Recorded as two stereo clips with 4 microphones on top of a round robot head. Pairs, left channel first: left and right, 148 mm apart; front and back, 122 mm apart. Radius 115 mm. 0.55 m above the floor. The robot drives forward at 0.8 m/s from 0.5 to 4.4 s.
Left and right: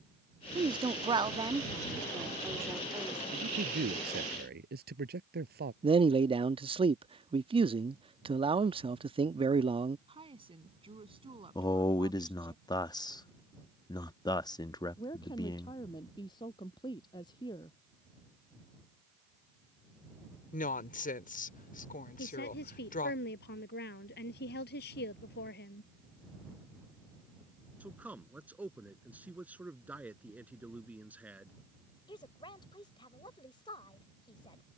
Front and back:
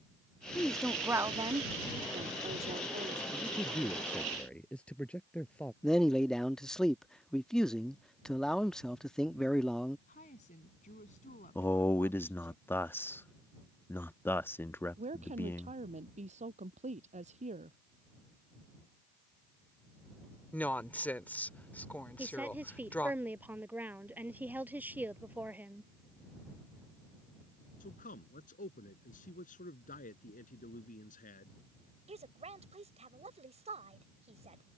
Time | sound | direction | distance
0.6 | a woman speaking | 65° right | ?
3.3 | a man speaking | 80° right | ?
5.8 | a man speaking | 85° right | ?
10.1 | a woman speaking | 35° right | ?
11.6 | a man speaking | 55° left | ?
15.0 | a woman speaking | 160° left | ?
20.5 | a woman speaking | 75° left | ?
22.2 | a woman speaking | 105° left | ?
27.8 | a man speaking | 10° right | ?
32.1 | a woman speaking | 155° left | ?